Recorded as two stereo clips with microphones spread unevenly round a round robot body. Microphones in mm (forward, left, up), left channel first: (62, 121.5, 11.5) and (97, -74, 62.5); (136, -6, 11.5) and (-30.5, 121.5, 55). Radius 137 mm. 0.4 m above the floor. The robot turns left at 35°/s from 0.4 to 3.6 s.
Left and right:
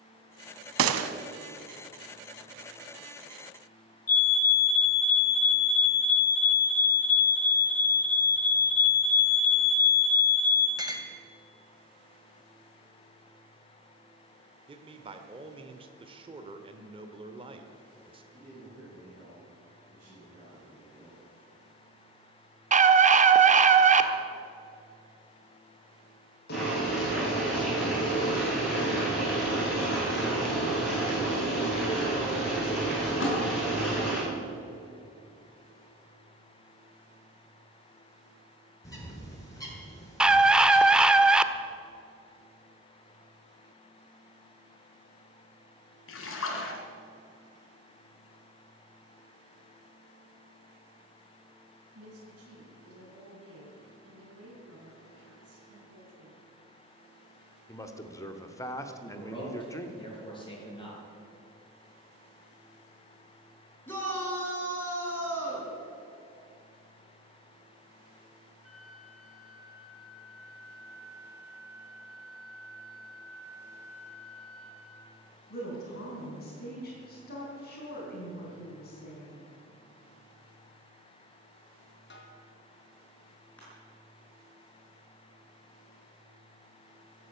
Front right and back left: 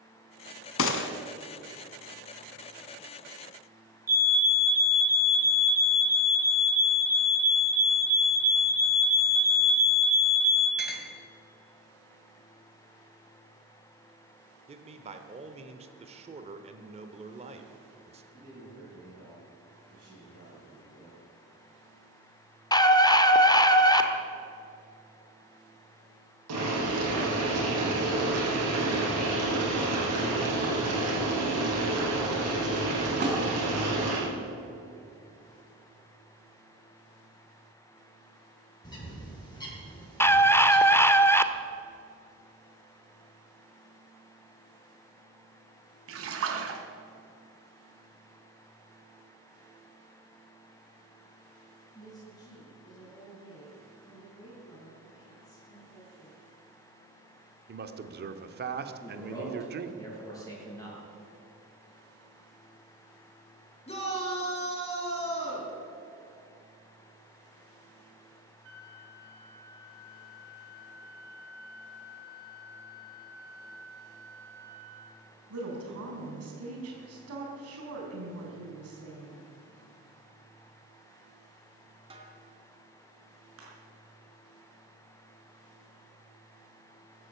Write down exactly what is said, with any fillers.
Give me by all means the shorter and nobler life. Mister G was an old maid who had great love for cats and poultry. You must observe a fast and may neither drink, therefore forsake him not. Little Tom on the stage stopped short in what he was saying.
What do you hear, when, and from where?
0.8 s a gunshot: 75° right, 1.0 m; by 1.1 s 85° right, 1.0 m
4.1 s a fire alarm: 95° left, 2.5 m
10.8 s a clink: 5° right, 2 m
14.7 s a man speaking: 150° right, 1.1 m
18.3 s a man speaking: 155° right, 7 m
22.7 s a scream: 40° right, 1.4 m
26.5 s boiling: 150° left, 6 m
33.2 s a splash: 105° left, 4.5 m
38.8 s a bird: 30° left, 5.5 m
40.2 s a scream: 20° left, 1.2 m
46.1 s a splash: 125° left, 1.8 m
52.0 s a woman speaking: 110° right, 4.5 m
57.7 s a man speaking: 135° left, 1.1 m
59.0 s a man speaking: 35° left, 6.5 m
63.9 s a shout: 25° left, 7 m
68.6 s a flute: 170° right, 1.7 m
75.5 s a woman speaking: 140° left, 3.5 m
82.1 s a snare drum: 75° left, 3 m
83.6 s crushing: straight behind, 5 m